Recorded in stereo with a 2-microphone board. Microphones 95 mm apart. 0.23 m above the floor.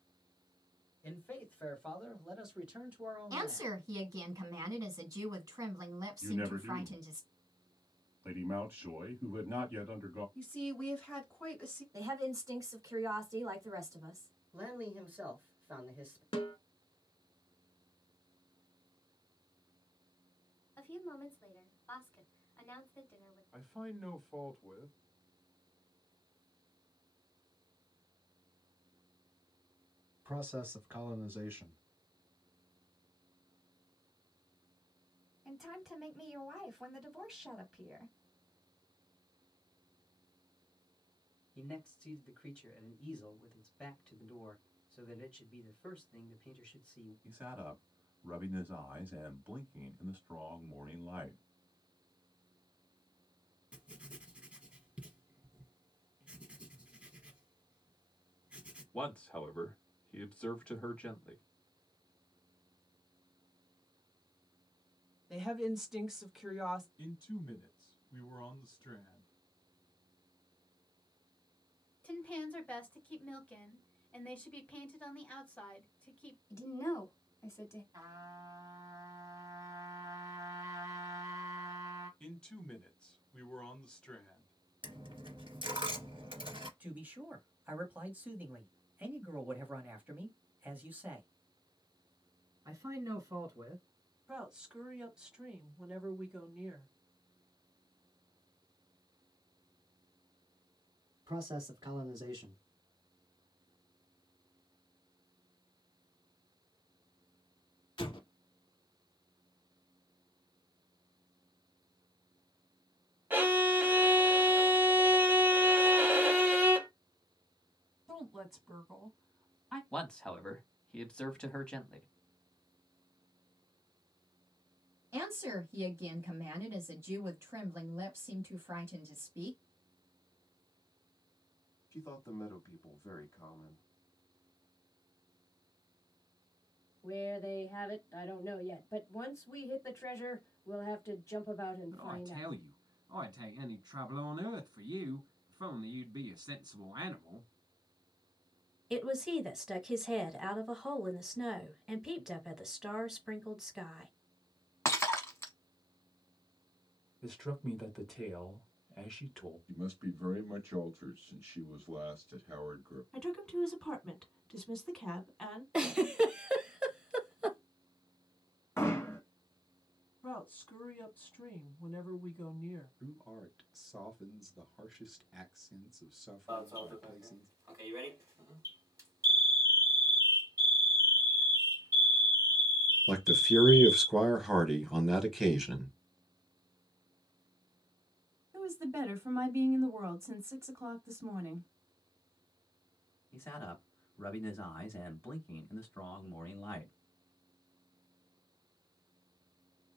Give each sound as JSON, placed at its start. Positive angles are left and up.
{"t": 1.0, "sound": "a man speaking", "side_deg": 25, "distance_m": 1.4}
{"t": 3.3, "sound": "a woman speaking", "side_deg": -40, "distance_m": 2.0}
{"t": 6.2, "sound": "a man speaking", "side_deg": -25, "distance_m": 1.2}
{"t": 10.3, "sound": "a woman speaking", "side_deg": 15, "distance_m": 1.6}
{"t": 11.9, "sound": "a woman speaking", "side_deg": -40, "distance_m": 1.7}
{"t": 14.5, "sound": "a man speaking", "side_deg": -20, "distance_m": 1.7}
{"t": 16.3, "sound": "a snare drum", "side_deg": 75, "distance_m": 0.9}
{"t": 20.8, "sound": "a woman speaking", "side_deg": 25, "distance_m": 1.8}
{"t": 23.5, "sound": "a man speaking", "side_deg": 0, "distance_m": 1.0}
{"t": 30.2, "sound": "a man speaking", "side_deg": -25, "distance_m": 1.4}
{"t": 35.5, "sound": "a woman speaking", "side_deg": -5, "distance_m": 1.7}
{"t": 41.5, "sound": "a man speaking", "side_deg": 10, "distance_m": 1.3}
{"t": 47.2, "sound": "a man speaking", "side_deg": -20, "distance_m": 1.4}
{"t": 53.7, "sound": "writing", "side_deg": -10, "distance_m": 0.9}
{"t": 58.9, "sound": "a man speaking", "side_deg": 10, "distance_m": 1.1}
{"t": 65.3, "sound": "a woman speaking", "side_deg": -5, "distance_m": 0.9}
{"t": 67.0, "sound": "a man speaking", "side_deg": 45, "distance_m": 1.3}
{"t": 72.0, "sound": "a woman speaking", "side_deg": 15, "distance_m": 1.2}
{"t": 76.5, "sound": "a woman speaking", "side_deg": 30, "distance_m": 1.2}
{"t": 77.9, "sound": "a trumpet", "side_deg": -40, "distance_m": 1.0}
{"t": 82.2, "sound": "a man speaking", "side_deg": 10, "distance_m": 1.0}
{"t": 84.8, "sound": "a dropped coin", "side_deg": -70, "distance_m": 1.5}
{"t": 86.8, "sound": "a man speaking", "side_deg": -20, "distance_m": 1.1}
{"t": 92.7, "sound": "a man speaking", "side_deg": -40, "distance_m": 2.0}
{"t": 94.3, "sound": "a woman speaking", "side_deg": -10, "distance_m": 1.1}
{"t": 101.3, "sound": "a man speaking", "side_deg": -45, "distance_m": 1.4}
{"t": 108.0, "sound": "an explosion", "side_deg": 60, "distance_m": 0.8}
{"t": 113.3, "sound": "a violin", "side_deg": -20, "distance_m": 0.9}
{"t": 118.1, "sound": "a woman speaking", "side_deg": 0, "distance_m": 1.5}
{"t": 119.9, "sound": "a man speaking", "side_deg": 10, "distance_m": 1.0}
{"t": 125.1, "sound": "a woman speaking", "side_deg": -30, "distance_m": 1.0}
{"t": 131.9, "sound": "a man speaking", "side_deg": 30, "distance_m": 1.0}
{"t": 137.0, "sound": "a woman speaking", "side_deg": 30, "distance_m": 1.2}
{"t": 141.9, "sound": "a man speaking", "side_deg": -50, "distance_m": 2.0}
{"t": 148.9, "sound": "a woman speaking", "side_deg": -5, "distance_m": 1.2}
{"t": 154.8, "sound": "breaking glass", "side_deg": 30, "distance_m": 0.9}
{"t": 157.2, "sound": "a man speaking", "side_deg": 0, "distance_m": 1.1}
{"t": 159.7, "sound": "a man speaking", "side_deg": -30, "distance_m": 1.1}
{"t": 163.1, "sound": "a woman speaking", "side_deg": 5, "distance_m": 1.7}
{"t": 165.7, "sound": "a giggle", "side_deg": -10, "distance_m": 1.0}
{"t": 168.8, "sound": "hammering", "side_deg": 30, "distance_m": 1.7}
{"t": 170.2, "sound": "a woman speaking", "side_deg": 20, "distance_m": 1.2}
{"t": 173.0, "sound": "a man speaking", "side_deg": 0, "distance_m": 1.0}
{"t": 176.5, "sound": "an alarm", "side_deg": -30, "distance_m": 2.0}
{"t": 183.1, "sound": "a man speaking", "side_deg": 0, "distance_m": 1.0}
{"t": 188.5, "sound": "a woman speaking", "side_deg": -30, "distance_m": 1.3}
{"t": 193.3, "sound": "a man speaking", "side_deg": 25, "distance_m": 1.2}